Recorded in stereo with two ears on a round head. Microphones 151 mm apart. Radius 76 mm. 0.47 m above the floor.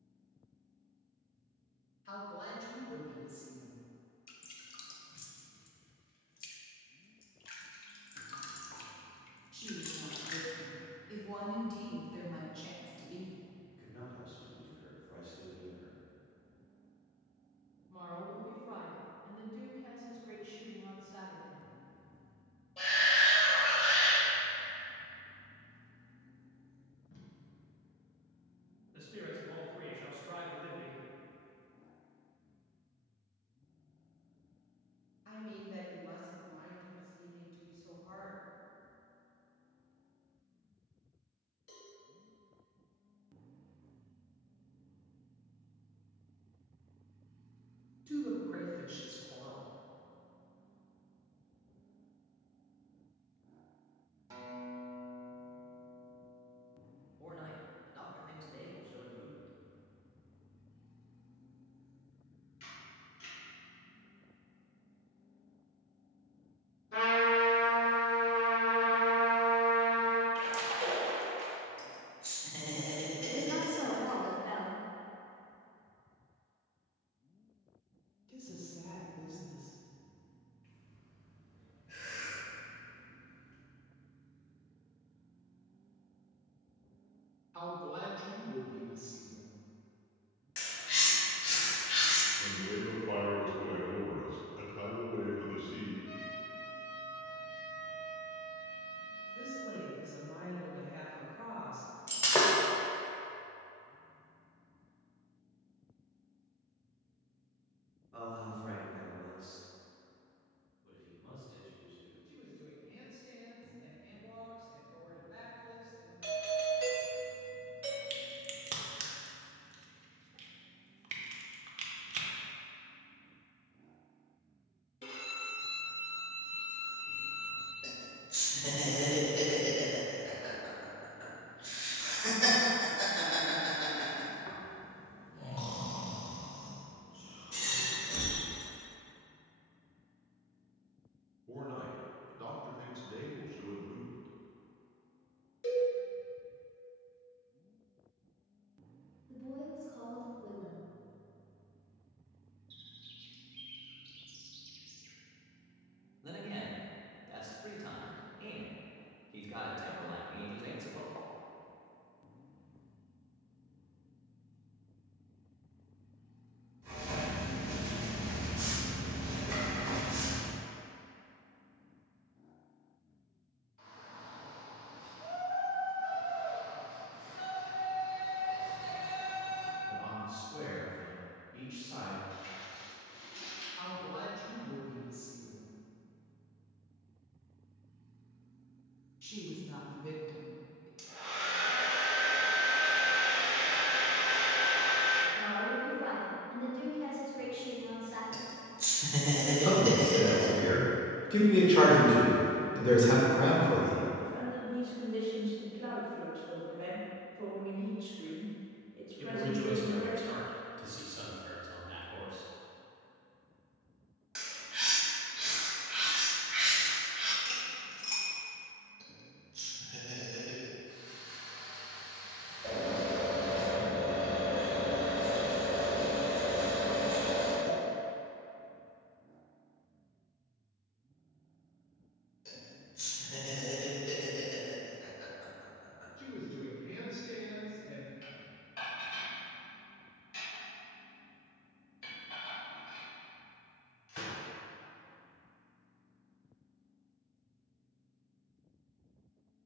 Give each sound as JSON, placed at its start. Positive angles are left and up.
{"t": 2.0, "sound": "a woman speaking", "side_deg": 55, "distance_m": 1.4}
{"t": 4.3, "sound": "dripping", "side_deg": 55, "distance_m": 0.5}
{"t": 9.5, "sound": "a woman speaking", "side_deg": 5, "distance_m": 1.3}
{"t": 13.7, "sound": "a man speaking", "side_deg": 50, "distance_m": 1.5}
{"t": 17.9, "sound": "a woman speaking", "side_deg": 40, "distance_m": 1.7}
{"t": 22.8, "sound": "a shout", "side_deg": 35, "distance_m": 1.5}
{"t": 27.1, "sound": "tape being pulled", "side_deg": 75, "distance_m": 1.1}
{"t": 28.9, "sound": "a man speaking", "side_deg": -20, "distance_m": 1.1}
{"t": 35.2, "sound": "a woman speaking", "side_deg": 55, "distance_m": 1.7}
{"t": 41.7, "sound": "a cowbell", "side_deg": 75, "distance_m": 1.1}
{"t": 48.1, "sound": "a woman speaking", "side_deg": -10, "distance_m": 0.9}
{"t": 54.3, "sound": "a guitar", "side_deg": -20, "distance_m": 0.8}
{"t": 57.2, "sound": "a man speaking", "side_deg": 10, "distance_m": 1.0}
{"t": 62.6, "sound": "a camera shutter", "side_deg": 40, "distance_m": 1.2}
{"t": 66.9, "sound": "a trumpet", "side_deg": 65, "distance_m": 1.7}
{"t": 70.3, "sound": "a splash", "side_deg": -40, "distance_m": 0.6}
{"t": 71.8, "sound": "laughter", "side_deg": 10, "distance_m": 1.5}
{"t": 73.3, "sound": "a woman speaking", "side_deg": 15, "distance_m": 0.7}
{"t": 78.3, "sound": "a woman speaking", "side_deg": 30, "distance_m": 1.1}
{"t": 80.6, "sound": "breathing", "side_deg": 65, "distance_m": 1.9}
{"t": 87.5, "sound": "a woman speaking", "side_deg": -10, "distance_m": 1.0}
{"t": 90.6, "sound": "a bird", "side_deg": 75, "distance_m": 0.7}
{"t": 92.4, "sound": "a man speaking", "side_deg": 40, "distance_m": 1.1}
{"t": 96.0, "sound": "a trumpet", "side_deg": 70, "distance_m": 1.0}
{"t": 99.3, "sound": "a woman speaking", "side_deg": 15, "distance_m": 1.8}
{"t": 102.1, "sound": "breaking glass", "side_deg": 15, "distance_m": 0.7}
{"t": 108.1, "sound": "a man speaking", "side_deg": 0, "distance_m": 1.7}
{"t": 110.8, "sound": "a man speaking", "side_deg": 60, "distance_m": 1.7}
{"t": 112.2, "sound": "a woman speaking", "side_deg": 25, "distance_m": 1.8}
{"t": 116.2, "sound": "a doorbell", "side_deg": -10, "distance_m": 1.4}
{"t": 118.1, "sound": "a crack", "side_deg": -40, "distance_m": 0.5}
{"t": 125.0, "sound": "a violin", "side_deg": 40, "distance_m": 1.4}
{"t": 127.8, "sound": "laughter", "side_deg": -15, "distance_m": 1.3}
{"t": 134.5, "sound": "snoring", "side_deg": 35, "distance_m": 0.5}
{"t": 137.5, "sound": "a rattle", "side_deg": 55, "distance_m": 1.7}
{"t": 141.5, "sound": "a man speaking", "side_deg": -25, "distance_m": 0.9}
{"t": 145.6, "sound": "a cowbell", "side_deg": 80, "distance_m": 0.9}
{"t": 149.3, "sound": "a woman speaking", "side_deg": 0, "distance_m": 1.8}
{"t": 152.7, "sound": "a bird", "side_deg": -35, "distance_m": 0.6}
{"t": 156.2, "sound": "a man speaking", "side_deg": -20, "distance_m": 0.7}
{"t": 161.2, "sound": "a pop", "side_deg": 60, "distance_m": 0.6}
{"t": 166.8, "sound": "writing", "side_deg": -15, "distance_m": 1.5}
{"t": 173.8, "sound": "a shout", "side_deg": 55, "distance_m": 1.7}
{"t": 179.9, "sound": "a man speaking", "side_deg": 20, "distance_m": 1.3}
{"t": 182.3, "sound": "crumpling", "side_deg": 50, "distance_m": 1.9}
{"t": 183.7, "sound": "a woman speaking", "side_deg": 20, "distance_m": 1.6}
{"t": 189.2, "sound": "a woman speaking", "side_deg": 15, "distance_m": 1.3}
{"t": 191.0, "sound": "a hair dryer", "side_deg": 0, "distance_m": 1.0}
{"t": 195.3, "sound": "a woman speaking", "side_deg": 60, "distance_m": 1.8}
{"t": 198.3, "sound": "laughter", "side_deg": -15, "distance_m": 0.9}
{"t": 199.6, "sound": "a man speaking", "side_deg": 30, "distance_m": 1.0}
{"t": 204.2, "sound": "a woman speaking", "side_deg": -30, "distance_m": 1.5}
{"t": 209.2, "sound": "a man speaking", "side_deg": -45, "distance_m": 0.9}
{"t": 214.3, "sound": "a bird", "side_deg": -5, "distance_m": 0.6}
{"t": 217.4, "sound": "cutlery clinking", "side_deg": 45, "distance_m": 0.6}
{"t": 219.0, "sound": "laughter", "side_deg": -35, "distance_m": 0.9}
{"t": 220.9, "sound": "sawing", "side_deg": 15, "distance_m": 1.7}
{"t": 222.6, "sound": "a drill", "side_deg": 30, "distance_m": 1.9}
{"t": 227.7, "sound": "a pop", "side_deg": -70, "distance_m": 0.9}
{"t": 232.4, "sound": "laughter", "side_deg": 55, "distance_m": 1.5}
{"t": 236.2, "sound": "a woman speaking", "side_deg": 60, "distance_m": 1.8}
{"t": 238.2, "sound": "dishes clattering", "side_deg": 55, "distance_m": 1.2}
{"t": 244.1, "sound": "a gunshot", "side_deg": 45, "distance_m": 1.9}